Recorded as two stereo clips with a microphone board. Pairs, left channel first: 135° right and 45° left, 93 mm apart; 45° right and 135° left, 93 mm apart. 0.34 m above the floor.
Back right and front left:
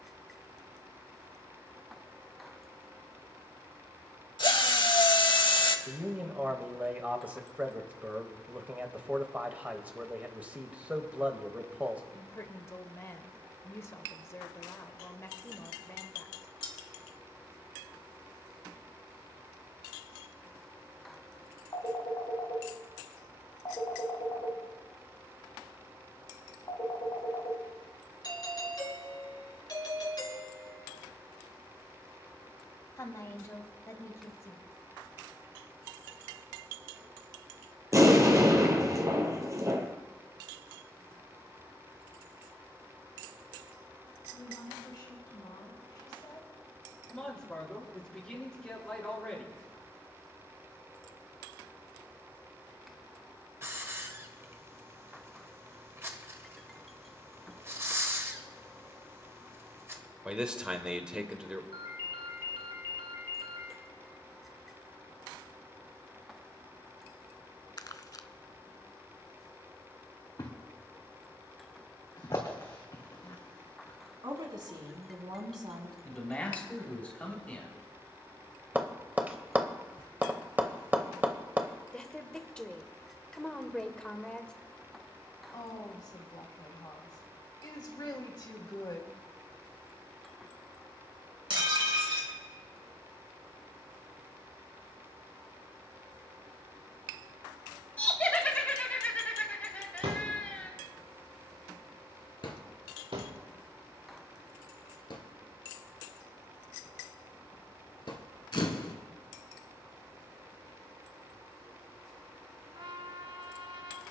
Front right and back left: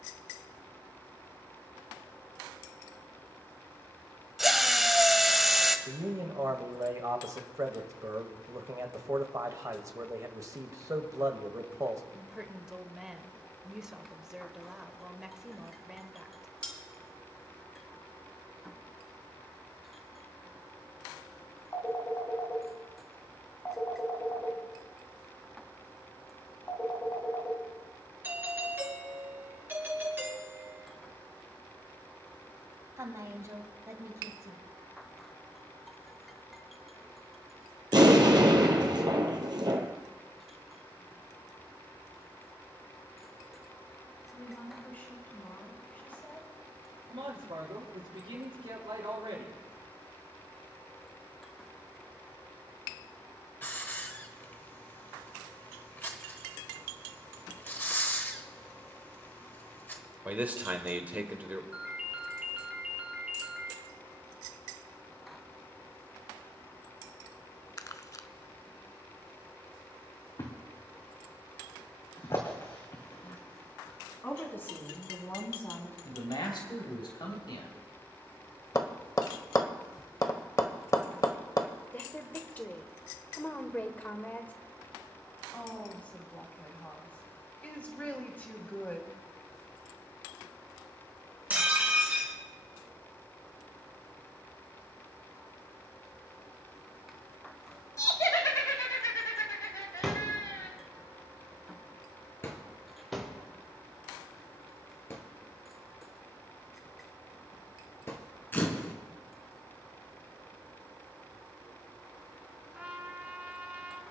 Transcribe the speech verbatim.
The Union Army lay opposite Fredericksburg, looking at the fortified heights where they had received so bloody a repulse. Impertinent old man, Mussat observed aloud while Maximov ran back. Come, my angel, let me kiss you. Come on, Spargo. It's beginning to get light already. By this time, they had taken to their... Over the sea, the warm sun... The master who has come again. That's their victory. Come on, brave comrades. Oh, said Black-Red Hogs. It is really too good.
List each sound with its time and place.
4.4 s a drill: 140° right, 0.7 m
5.9 s a man speaking: 110° left, 1.3 m
12.1 s a woman speaking: 150° right, 0.9 m
16.6 s cutlery clinking: 120° right, 2 m
21.7 s a phone ringing: 105° right, 2 m
28.2 s a doorbell: 165° right, 3.5 m
33.0 s a woman speaking: straight behind, 1.6 m
37.9 s an explosion: 100° left, 1.7 m
44.3 s a woman speaking: 110° right, 3.5 m
47.1 s a man speaking: 145° left, 4 m
53.6 s a hiss: 10° left, 1.0 m
60.2 s a man speaking: 105° left, 0.8 m
61.7 s a ringtone: 60° left, 2 m
67.8 s crumpling: 95° right, 0.6 m
70.4 s a thud: 90° right, 3 m
74.2 s a woman speaking: 20° left, 2.5 m
76.0 s a man speaking: 60° right, 3.5 m
78.8 s tapping: 20° right, 0.9 m
81.9 s a woman speaking: 75° right, 0.9 m
85.5 s a woman speaking: 115° right, 2 m
91.5 s dishes clattering: 65° left, 3 m
98.0 s laughter: 70° right, 1.8 m
100.0 s a thud: 45° left, 3 m
102.4 s a thud: 105° right, 1.4 m
108.5 s a camera shutter: 110° right, 1.5 m
112.7 s a trumpet: 65° left, 1.3 m